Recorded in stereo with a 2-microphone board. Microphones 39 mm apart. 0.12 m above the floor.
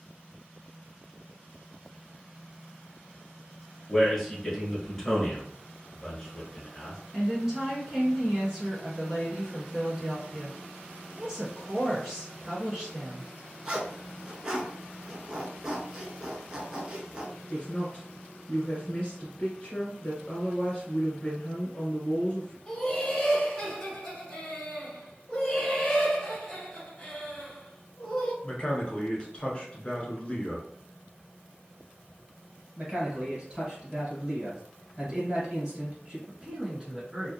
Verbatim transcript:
Where is he getting the plutonium? Bunchwood can ask. And in time came the answer of the lady from Philadelphia. Yes, of course. Publish them. If not, you have missed a picture that otherwise would have been hung on the walls of... Mechanically, it touched that of Leah. Mechanically, it touched that of Leah, and in that instant she... Appealing to the earth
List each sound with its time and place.
3.9 s a man speaking: 5° left (ahead or behind), 1.3 m
7.1 s a woman speaking: 15° right (ahead or behind), 1.5 m
13.7 s a zipper: 20° right (ahead or behind), 0.7 m
17.5 s a woman speaking: 25° left (ahead or behind), 1.4 m
22.7 s laughter: 15° left (ahead or behind), 1.1 m
28.4 s a man speaking: 25° left (ahead or behind), 1.1 m
32.8 s a man speaking: 25° right (ahead or behind), 1.8 m
36.3 s a man speaking: 20° right (ahead or behind), 1.2 m